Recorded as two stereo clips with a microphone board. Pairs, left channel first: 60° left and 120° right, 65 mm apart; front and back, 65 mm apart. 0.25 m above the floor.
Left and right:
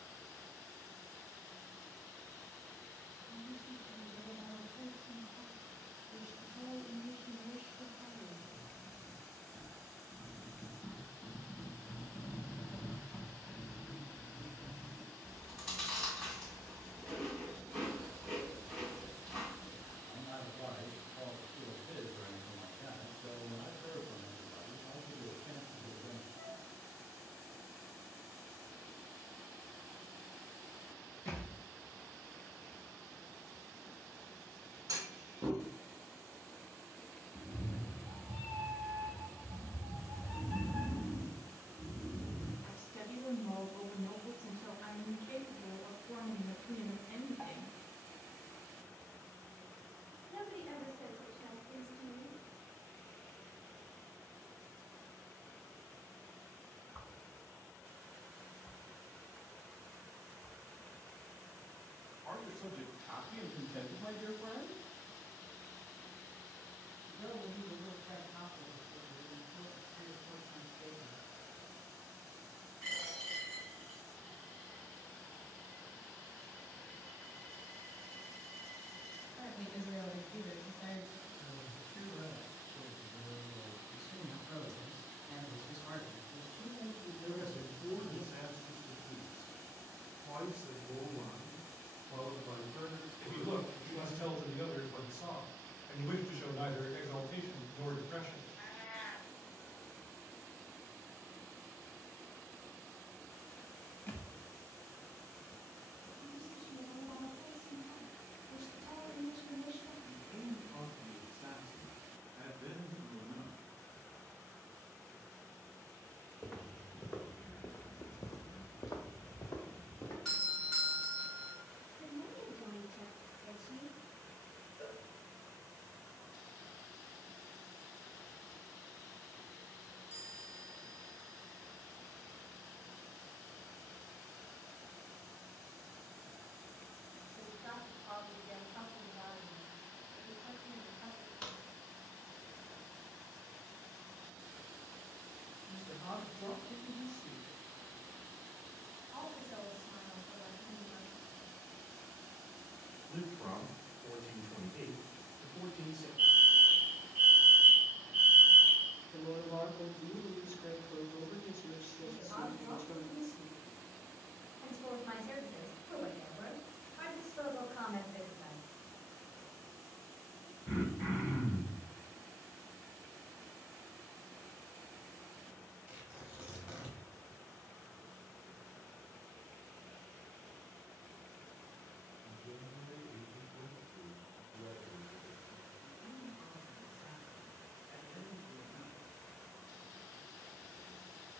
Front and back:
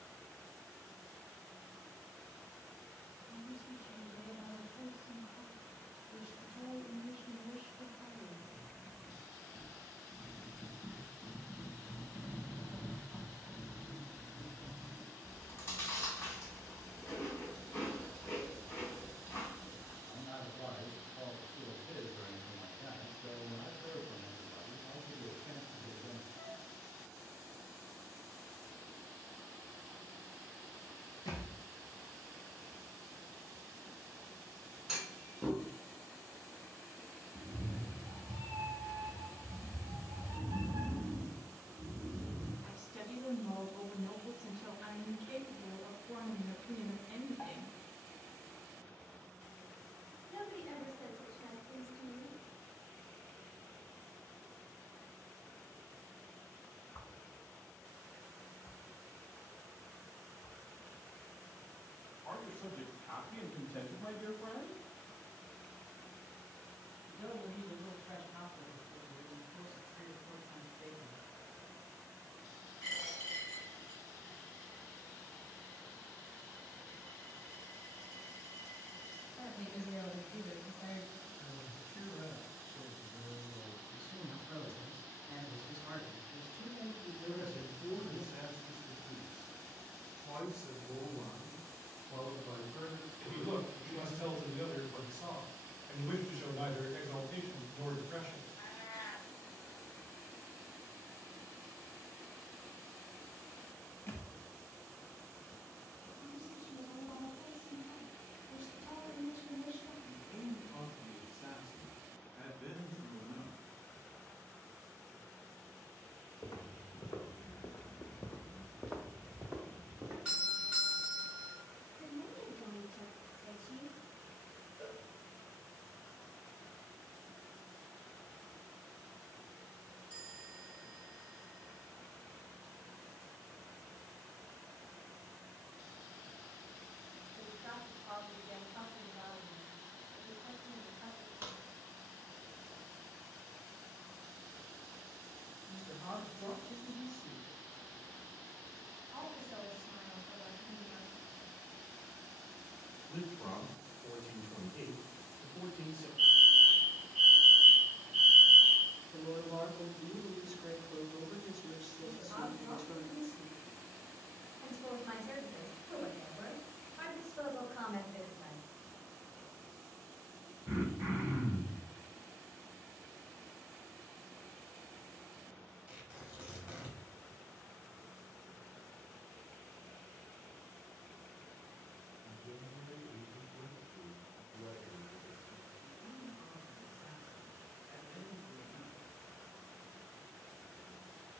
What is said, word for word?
Are your subjects happy and contented, my dear friend? Joe will need a little fresh apple before we're in close to three or four times bacon. Apparently Israel defeated the third. Uh, two reps towards the very uh, extreme frozen and was disheartened. There's too many people. There is a four disastrous defeats. Twice at Golan, followed by Frederick. If he looked, he must tell to the others what he saw, and he wished to show neither exaltation nor depression. Began tossing about him, but the question in the precipice. Mister Hodge dropped into his seat. All of us always smile for like Henry Marshall. Luttrop, fourteen twenty-eight to fourteen sixty. The Lord of Arkle drew his great cloak over his rich silk suit and returned to his seat. Henceforth my services, for whatever, are disposal come at this time. January eighteen forty-three, Weatherly Voice. The being of the assassin had been through enough.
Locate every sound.
3.1 s a woman speaking: 135° right, 1.0 m
8.4 s cutlery clinking: 120° left, 0.8 m
15.2 s chewing: 20° right, 1.8 m
20.0 s a man speaking: 10° left, 1.0 m
26.4 s a flute: 35° left, 0.7 m
31.2 s a thud: 5° right, 0.9 m
34.9 s a clunk: 95° right, 0.8 m
37.4 s a cat meowing: 145° left, 0.7 m
42.6 s a woman speaking: 110° left, 2.0 m
47.4 s a pop: 50° right, 0.8 m
50.3 s a woman speaking: 95° left, 1.5 m
57.0 s a whoosh: 40° right, 0.5 m
62.2 s a man speaking: 35° right, 1.1 m
67.1 s a man speaking: 115° left, 1.9 m
72.8 s a dropped coin: 20° right, 1.7 m
79.4 s a woman speaking: 30° right, 1.7 m
81.4 s a man speaking: 10° left, 1.6 m
83.9 s a woman speaking: 140° left, 2.0 m
87.2 s a man speaking: 120° right, 1.2 m
93.2 s a man speaking: 75° left, 1.4 m
98.6 s a cat meowing: 15° right, 0.8 m
104.1 s a thud: 20° left, 0.5 m
106.0 s a woman speaking: 55° right, 2.0 m
110.0 s a man speaking: 80° right, 1.6 m
116.4 s footsteps: 20° right, 1.3 m; by 120.2 s 115° left, 1.3 m
120.2 s a doorbell: 135° left, 1.4 m
122.0 s a woman speaking: 45° right, 1.8 m
124.8 s a cowbell: 105° left, 1.3 m
130.1 s a chime: 60° right, 1.2 m
137.4 s a woman speaking: straight behind, 1.4 m
141.4 s a crack: 135° left, 0.7 m
145.7 s a woman speaking: 70° left, 1.0 m
149.1 s a woman speaking: 175° right, 1.5 m
153.1 s a man speaking: 45° right, 1.8 m
156.2 s a fire alarm: 105° right, 2.0 m
159.1 s a woman speaking: 100° left, 1.3 m
162.0 s a woman speaking: 170° left, 1.2 m
164.6 s a woman speaking: 70° left, 1.5 m
170.7 s throat clearing: 110° left, 1.8 m
175.9 s tearing paper: 150° right, 0.8 m
182.2 s a man speaking: 125° right, 1.1 m
185.8 s a man speaking: 65° left, 1.3 m